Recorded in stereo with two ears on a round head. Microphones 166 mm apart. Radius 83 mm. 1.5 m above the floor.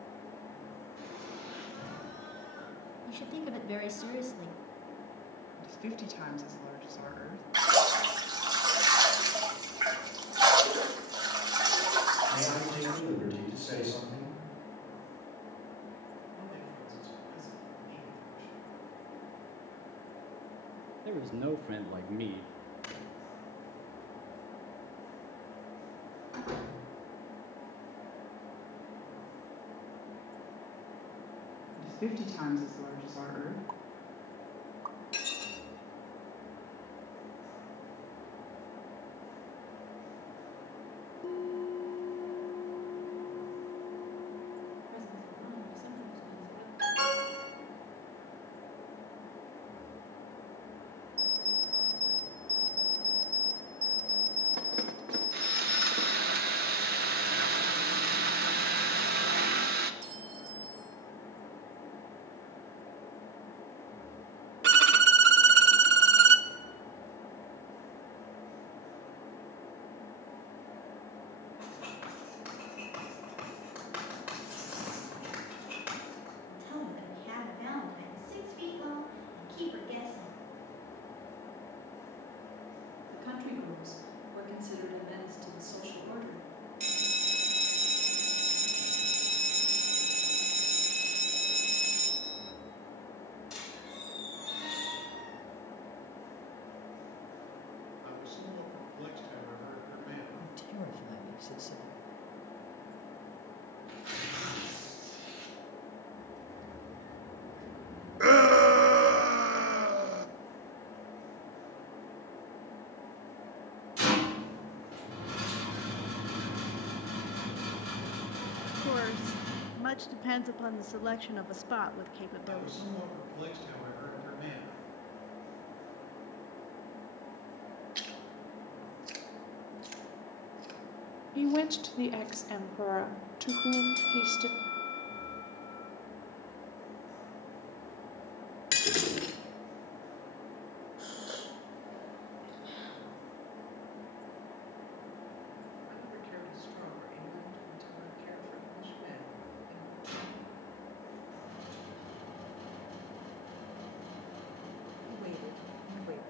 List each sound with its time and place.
0.9 s laughter: 55° right (ahead or behind), 5.5 m
3.1 s a woman speaking: 20° left (ahead or behind), 1.6 m
5.6 s a woman speaking: 45° left (ahead or behind), 1.9 m
7.5 s a splash: 20° right (ahead or behind), 0.7 m
12.3 s a man speaking: 10° left (ahead or behind), 7.5 m
16.4 s a man speaking: 20° right (ahead or behind), 9.5 m
21.1 s a man speaking: 55° right (ahead or behind), 0.6 m
22.8 s snoring: 10° left (ahead or behind), 3 m
26.3 s a door slam: 20° right (ahead or behind), 9.5 m
31.8 s a woman speaking: 5° right (ahead or behind), 2.5 m
33.7 s a pop: 30° right (ahead or behind), 0.6 m
35.1 s dishes clattering: 25° left (ahead or behind), 2 m
41.2 s a bell: 20° left (ahead or behind), 0.9 m
44.9 s a woman speaking: 55° right (ahead or behind), 4 m
46.8 s an alarm: 50° right (ahead or behind), 7 m
51.2 s an alarm clock: 60° right (ahead or behind), 1.2 m
55.3 s sawing: 55° right (ahead or behind), 1.1 m
60.0 s a clink: 60° right (ahead or behind), 2.0 m
64.6 s a violin: 65° right (ahead or behind), 0.7 m
71.6 s writing: 10° right (ahead or behind), 7.5 m
76.5 s a woman speaking: 60° right (ahead or behind), 7 m
83.1 s a woman speaking: 75° right (ahead or behind), 3.5 m
86.8 s a bell: 40° right (ahead or behind), 0.9 m
93.5 s a squeak: centre (ahead or behind), 4.5 m
98.0 s a man speaking: 75° right (ahead or behind), 5.5 m
100.4 s a man speaking: 45° left (ahead or behind), 1.7 m
103.9 s tearing paper: 75° right (ahead or behind), 4 m
106.1 s a sliding door: 20° right (ahead or behind), 3 m
108.2 s a shout: 70° right (ahead or behind), 1.0 m
114.0 s a rattle: 90° right, 5.5 m
118.7 s a woman speaking: 70° left (ahead or behind), 0.6 m
122.5 s a man speaking: 75° right (ahead or behind), 7 m
128.0 s chewing: 50° right (ahead or behind), 1.3 m
131.3 s a woman speaking: 20° left (ahead or behind), 0.9 m
133.5 s a bell: 25° left (ahead or behind), 2 m
138.7 s breaking glass: 40° left (ahead or behind), 2.5 m
141.0 s a gasp: 30° right (ahead or behind), 7 m
145.9 s a woman speaking: 55° right (ahead or behind), 4 m
150.0 s a rattle: 85° right, 4 m
155.1 s a woman speaking: 55° right (ahead or behind), 1.8 m